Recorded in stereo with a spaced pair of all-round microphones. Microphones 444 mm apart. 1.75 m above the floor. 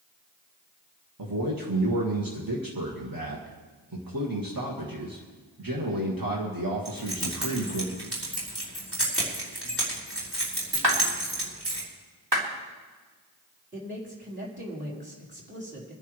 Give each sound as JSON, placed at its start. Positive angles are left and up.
{"t": 1.2, "sound": "a man speaking", "side_deg": -50, "distance_m": 1.8}
{"t": 6.8, "sound": "keys jangling", "side_deg": -30, "distance_m": 4.0}
{"t": 10.8, "sound": "a clap", "side_deg": -70, "distance_m": 2.5}
{"t": 13.7, "sound": "a man speaking", "side_deg": -25, "distance_m": 4.0}